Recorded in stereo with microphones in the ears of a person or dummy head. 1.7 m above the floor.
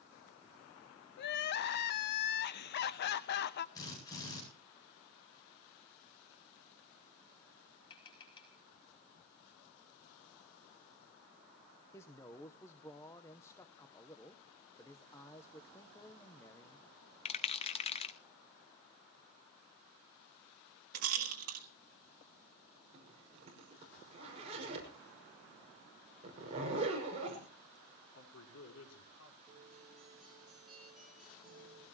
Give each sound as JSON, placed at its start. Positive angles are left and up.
{"t": 1.2, "sound": "crying", "side_deg": 50, "distance_m": 0.8}
{"t": 3.8, "sound": "a drill", "side_deg": 30, "distance_m": 8.5}
{"t": 7.9, "sound": "tapping", "side_deg": 20, "distance_m": 2.5}
{"t": 11.9, "sound": "a man speaking", "side_deg": 25, "distance_m": 0.8}
{"t": 17.2, "sound": "a rattle", "side_deg": 25, "distance_m": 0.9}
{"t": 20.9, "sound": "a rattle", "side_deg": -50, "distance_m": 1.6}
{"t": 22.9, "sound": "a zipper", "side_deg": -25, "distance_m": 5.5}
{"t": 28.1, "sound": "a man speaking", "side_deg": 85, "distance_m": 5.0}
{"t": 29.5, "sound": "a guitar", "side_deg": 10, "distance_m": 10.0}